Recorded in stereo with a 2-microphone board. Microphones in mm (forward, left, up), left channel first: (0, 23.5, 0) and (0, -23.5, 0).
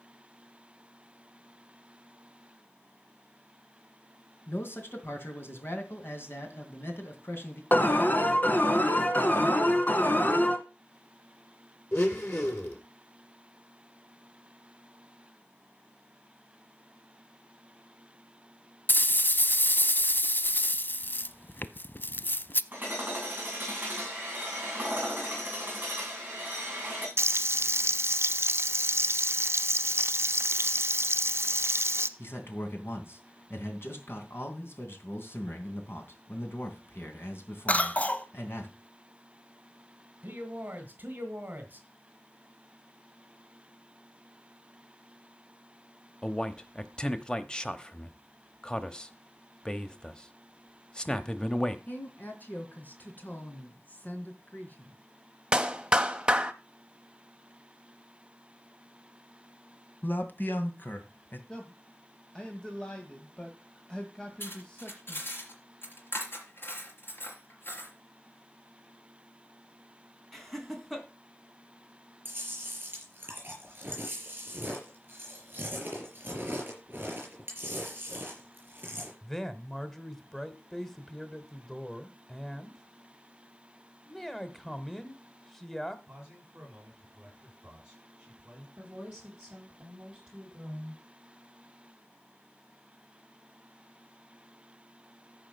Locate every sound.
4.5 s a man speaking: 60° left (ahead or behind), 2.5 m
7.7 s an alarm: 40° left (ahead or behind), 1.9 m
11.9 s a blender: 45° left (ahead or behind), 3 m
18.9 s a rattle: 50° left (ahead or behind), 0.5 m
22.7 s hammering: 40° right (ahead or behind), 8 m
27.2 s frying: 70° right (ahead or behind), 0.7 m
32.2 s a man speaking: 60° left (ahead or behind), 3 m
37.7 s a cough: 35° left (ahead or behind), 1.2 m
40.2 s a man speaking: 40° right (ahead or behind), 2.5 m
46.2 s a man speaking: 20° left (ahead or behind), 1.0 m
51.9 s a woman speaking: 40° left (ahead or behind), 3 m
55.5 s a clap: 20° right (ahead or behind), 1.0 m
60.0 s a man speaking: 45° left (ahead or behind), 2 m
61.5 s a man speaking: 15° left (ahead or behind), 1.7 m
64.4 s cutlery clinking: 55° left (ahead or behind), 3.5 m
70.3 s laughter: 5° left (ahead or behind), 3 m
72.2 s chewing: 45° right (ahead or behind), 6 m
79.2 s a man speaking: 5° left (ahead or behind), 1.3 m
86.1 s a man speaking: 15° right (ahead or behind), 9.5 m
88.8 s a woman speaking: 15° right (ahead or behind), 9.5 m